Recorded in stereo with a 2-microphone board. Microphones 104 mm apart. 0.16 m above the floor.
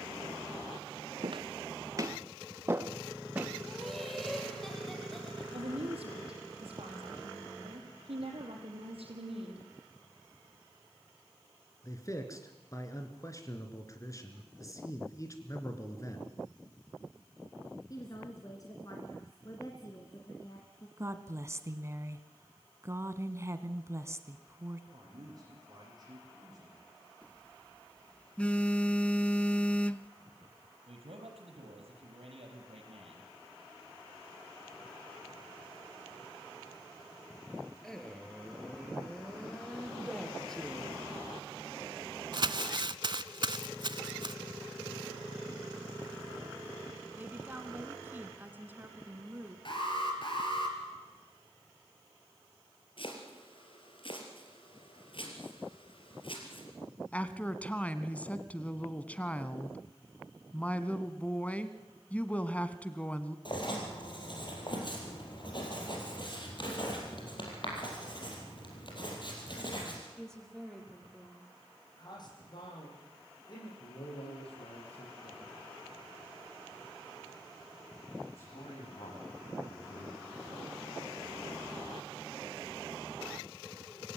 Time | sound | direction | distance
1.2 | footsteps | 60° right (ahead or behind) | 0.7 m
3.7 | laughter | centre (ahead or behind) | 4 m
5.5 | a woman speaking | 65° right (ahead or behind) | 5.5 m
11.8 | a man speaking | 30° left (ahead or behind) | 2.5 m
17.9 | a woman speaking | 35° left (ahead or behind) | 2 m
21.0 | a woman speaking | 30° right (ahead or behind) | 1.3 m
24.9 | a man speaking | 40° right (ahead or behind) | 8.5 m
27.2 | a phone buzzing | 10° left (ahead or behind) | 0.5 m
30.9 | a man speaking | 70° right (ahead or behind) | 5.5 m
37.8 | a man speaking | 5° left (ahead or behind) | 3.5 m
42.3 | crumpling | 45° right (ahead or behind) | 0.6 m
47.2 | a woman speaking | 20° right (ahead or behind) | 1.6 m
49.6 | an alarm | 55° left (ahead or behind) | 4 m
53.0 | chopping | 60° left (ahead or behind) | 4 m
57.1 | a woman speaking | 15° left (ahead or behind) | 1.2 m
63.5 | writing | 50° left (ahead or behind) | 5 m
70.1 | a woman speaking | 5° left (ahead or behind) | 4.5 m
72.0 | a man speaking | 45° left (ahead or behind) | 8 m
73.8 | a man speaking | 70° left (ahead or behind) | 7.5 m
78.3 | a man speaking | 70° left (ahead or behind) | 9.5 m